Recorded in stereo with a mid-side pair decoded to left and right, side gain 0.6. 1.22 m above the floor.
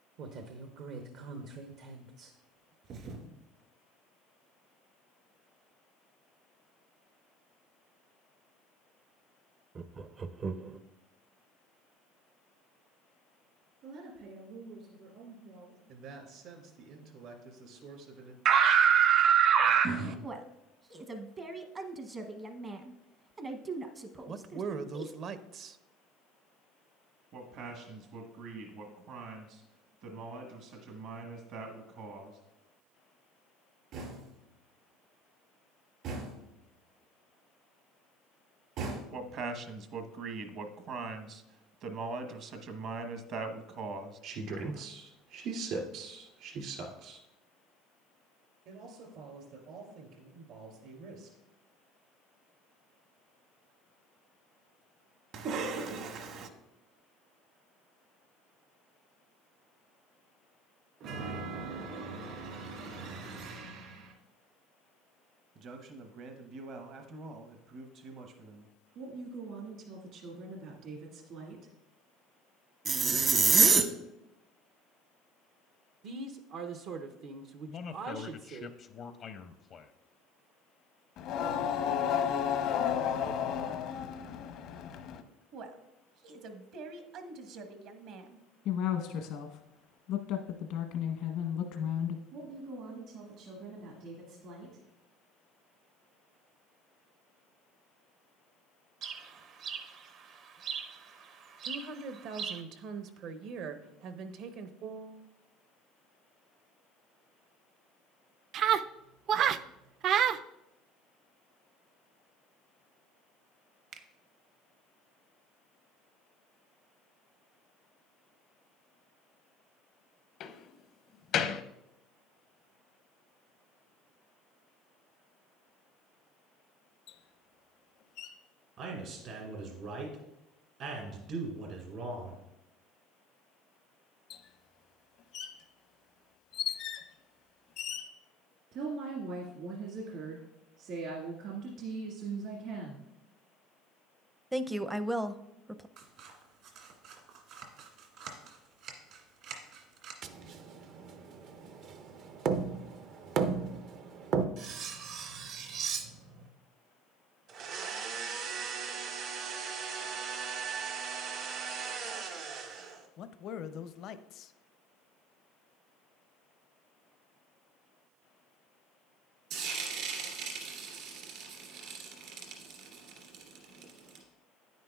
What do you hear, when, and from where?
0.2 s a woman speaking: 65° right, 0.8 m
2.8 s a thud: 60° right, 1.6 m
9.8 s laughter: 40° right, 0.5 m
13.8 s a woman speaking: 65° right, 1.9 m
15.9 s a man speaking: 70° right, 2 m
18.4 s a scream: 55° right, 1.2 m
20.2 s a woman speaking: 40° right, 0.8 m
24.3 s a man speaking: 50° right, 0.7 m
27.3 s a man speaking: 65° right, 1.3 m
33.9 s knocking: 65° right, 2 m
39.1 s a man speaking: 60° right, 1.1 m
44.2 s a man speaking: 70° right, 2.5 m
48.6 s a man speaking: 70° right, 2.5 m
55.3 s a cough: 65° right, 1.3 m
61.0 s a chime: 70° right, 2 m
65.5 s a man speaking: 55° right, 0.9 m
69.0 s a woman speaking: 65° right, 1.9 m
72.8 s a zipper: 40° right, 0.8 m
76.0 s a man speaking: 65° right, 0.6 m
77.7 s a man speaking: 45° left, 0.6 m
81.2 s singing: 65° left, 0.8 m
85.5 s a woman speaking: 70° right, 1.4 m
88.7 s a woman speaking: 65° left, 0.9 m
92.3 s a woman speaking: 70° right, 1.8 m
99.0 s a bird: 55° right, 0.8 m
101.6 s a woman speaking: 65° right, 0.9 m
104.8 s a piano: 65° right, 0.8 m
108.5 s a scream: 55° right, 0.5 m
113.9 s a finger snap: 55° right, 0.9 m
120.4 s a door slam: 55° left, 0.7 m
127.1 s a squeak: 60° left, 0.6 m
128.8 s a man speaking: 65° right, 1.9 m
134.3 s a squeak: 60° left, 0.7 m
138.7 s a woman speaking: 65° right, 1.9 m
144.5 s a woman speaking: 10° right, 0.5 m
146.0 s scissors: 65° right, 1.9 m
150.2 s tapping: 60° right, 0.6 m
154.6 s cutlery clinking: 65° right, 1.0 m
157.5 s a blender: 65° right, 1.3 m
163.2 s a man speaking: 55° left, 0.6 m
169.5 s frying: 70° right, 2.5 m